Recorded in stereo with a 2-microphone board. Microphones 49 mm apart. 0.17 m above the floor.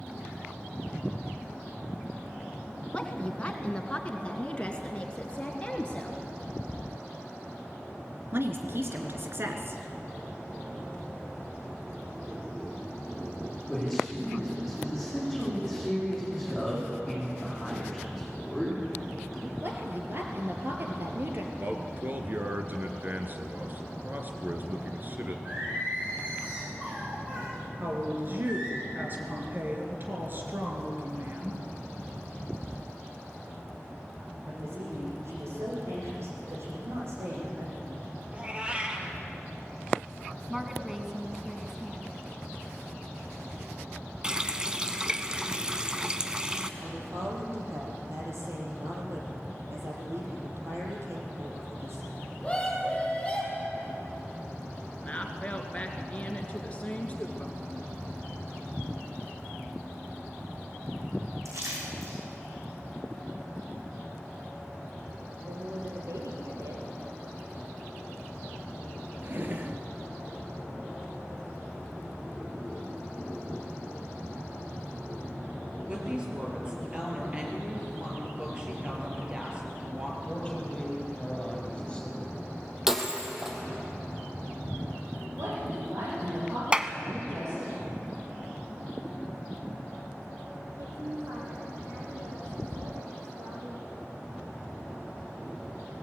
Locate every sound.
2.9 s a woman speaking: 20° left (ahead or behind), 1.9 m
8.3 s a woman speaking: 50° right (ahead or behind), 2.5 m
13.7 s a man speaking: centre (ahead or behind), 9.5 m
19.6 s a woman speaking: 45° right (ahead or behind), 3 m
21.5 s a man speaking: 35° right (ahead or behind), 2 m
25.4 s singing: 30° right (ahead or behind), 8 m
27.8 s a woman speaking: 40° right (ahead or behind), 3 m
34.5 s a woman speaking: 55° right (ahead or behind), 8.5 m
38.3 s a cat meowing: 25° right (ahead or behind), 2.5 m
40.5 s a woman speaking: 10° right (ahead or behind), 1.9 m
44.2 s a running tap: 20° right (ahead or behind), 0.9 m
46.8 s a woman speaking: 55° right (ahead or behind), 5 m
52.4 s a scream: 25° left (ahead or behind), 5.5 m
55.0 s a woman speaking: 25° left (ahead or behind), 2.5 m
61.5 s a splash: 85° right, 6 m
65.4 s a woman speaking: 75° right (ahead or behind), 5 m
69.2 s a drawer: 45° right (ahead or behind), 1.4 m
75.9 s a woman speaking: 20° right (ahead or behind), 4.5 m
80.3 s a man speaking: 20° left (ahead or behind), 6 m
82.9 s breaking glass: 10° right (ahead or behind), 2.5 m
85.4 s a woman speaking: 65° right (ahead or behind), 8 m
86.7 s a clap: 20° right (ahead or behind), 1.1 m
90.8 s a woman speaking: 70° right (ahead or behind), 6.5 m